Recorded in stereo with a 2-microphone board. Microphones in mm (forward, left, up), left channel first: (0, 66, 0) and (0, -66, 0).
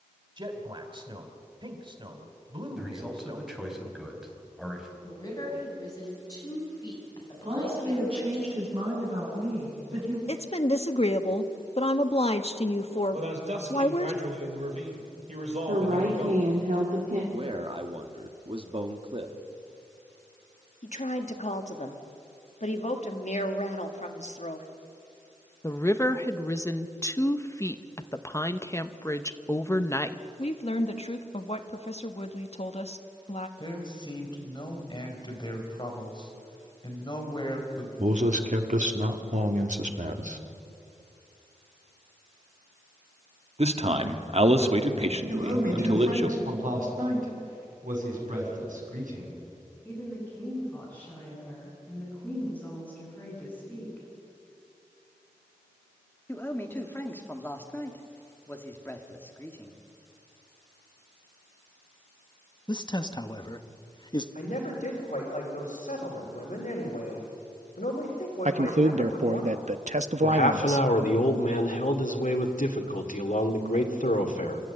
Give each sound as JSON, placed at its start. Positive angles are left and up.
{"t": 0.4, "sound": "a man speaking", "side_deg": -35, "distance_m": 3.0}
{"t": 2.7, "sound": "a man speaking", "side_deg": -5, "distance_m": 4.5}
{"t": 5.0, "sound": "a woman speaking", "side_deg": 30, "distance_m": 7.5}
{"t": 7.4, "sound": "a woman speaking", "side_deg": -45, "distance_m": 9.0}
{"t": 10.3, "sound": "a woman speaking", "side_deg": 50, "distance_m": 1.2}
{"t": 13.1, "sound": "a man speaking", "side_deg": -60, "distance_m": 4.5}
{"t": 15.7, "sound": "a woman speaking", "side_deg": -65, "distance_m": 2.5}
{"t": 17.3, "sound": "a man speaking", "side_deg": -45, "distance_m": 1.3}
{"t": 20.8, "sound": "a woman speaking", "side_deg": 60, "distance_m": 1.8}
{"t": 25.6, "sound": "a woman speaking", "side_deg": 20, "distance_m": 0.9}
{"t": 30.4, "sound": "a woman speaking", "side_deg": 50, "distance_m": 1.4}
{"t": 33.6, "sound": "a man speaking", "side_deg": 35, "distance_m": 4.0}
{"t": 38.0, "sound": "a man speaking", "side_deg": -70, "distance_m": 1.9}
{"t": 43.6, "sound": "a man speaking", "side_deg": -50, "distance_m": 1.5}
{"t": 45.3, "sound": "a man speaking", "side_deg": -80, "distance_m": 6.5}
{"t": 49.9, "sound": "a woman speaking", "side_deg": 10, "distance_m": 10.0}
{"t": 56.3, "sound": "a man speaking", "side_deg": 15, "distance_m": 2.0}
{"t": 62.7, "sound": "a man speaking", "side_deg": 35, "distance_m": 1.2}
{"t": 64.3, "sound": "a man speaking", "side_deg": 75, "distance_m": 3.5}
{"t": 68.5, "sound": "a man speaking", "side_deg": -65, "distance_m": 0.8}
{"t": 70.2, "sound": "a man speaking", "side_deg": 80, "distance_m": 2.0}